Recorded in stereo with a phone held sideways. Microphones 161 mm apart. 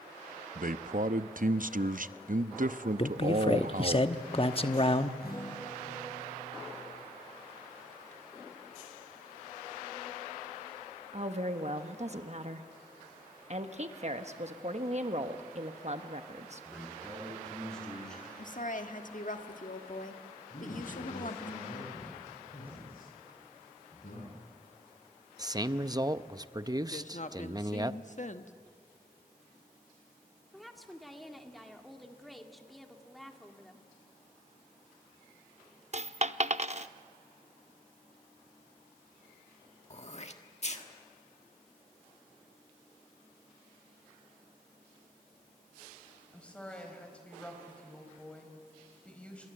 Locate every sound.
0.6 s a man speaking: 60° right (ahead or behind), 0.7 m
3.0 s a man speaking: 40° left (ahead or behind), 1.0 m
5.2 s a guitar: 85° left, 7.5 m
11.1 s a woman speaking: 45° right (ahead or behind), 1.4 m
16.6 s a man speaking: 5° left (ahead or behind), 8.5 m
18.4 s a woman speaking: 60° left (ahead or behind), 1.4 m
20.5 s a man speaking: 75° left (ahead or behind), 9 m
25.4 s a man speaking: 25° right (ahead or behind), 0.6 m
26.9 s a woman speaking: 55° left (ahead or behind), 1.1 m
30.5 s a woman speaking: centre (ahead or behind), 2 m
35.9 s a dropped coin: 45° right (ahead or behind), 0.6 m
39.9 s throat clearing: 45° left (ahead or behind), 1.3 m
46.3 s a woman speaking: 5° left (ahead or behind), 4.5 m